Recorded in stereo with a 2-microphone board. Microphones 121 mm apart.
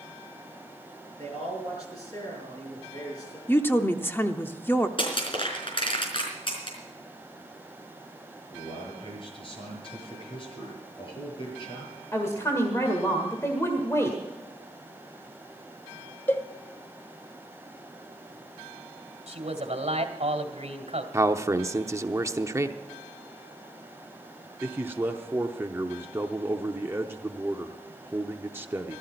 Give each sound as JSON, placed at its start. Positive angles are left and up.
{"t": 1.2, "sound": "a man speaking", "side_deg": 30, "distance_m": 7.0}
{"t": 3.5, "sound": "a woman speaking", "side_deg": 15, "distance_m": 0.7}
{"t": 5.0, "sound": "crushing", "side_deg": 45, "distance_m": 4.0}
{"t": 8.5, "sound": "a man speaking", "side_deg": 45, "distance_m": 7.5}
{"t": 12.1, "sound": "a woman speaking", "side_deg": 25, "distance_m": 1.6}
{"t": 16.3, "sound": "a cowbell", "side_deg": 15, "distance_m": 0.8}
{"t": 19.3, "sound": "a man speaking", "side_deg": -60, "distance_m": 2.0}
{"t": 21.1, "sound": "a man speaking", "side_deg": -25, "distance_m": 0.7}
{"t": 24.6, "sound": "a man speaking", "side_deg": -20, "distance_m": 0.7}